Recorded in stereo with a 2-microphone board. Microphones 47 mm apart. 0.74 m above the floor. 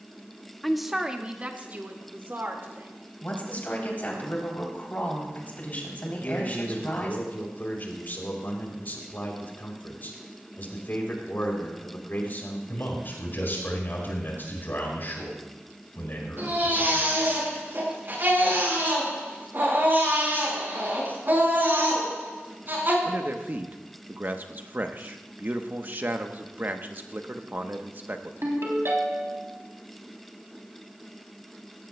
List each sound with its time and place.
0.6 s a woman speaking: 5° left (ahead or behind), 0.9 m; by 2.9 s 55° right (ahead or behind), 2.5 m
3.2 s a woman speaking: 35° left (ahead or behind), 3.5 m
6.2 s a man speaking: 45° left (ahead or behind), 2.5 m
12.7 s a man speaking: 45° left (ahead or behind), 4.5 m
16.4 s a baby crying: 50° right (ahead or behind), 7 m
23.1 s a man speaking: 40° right (ahead or behind), 0.9 m
28.4 s a ringtone: 65° right (ahead or behind), 3.5 m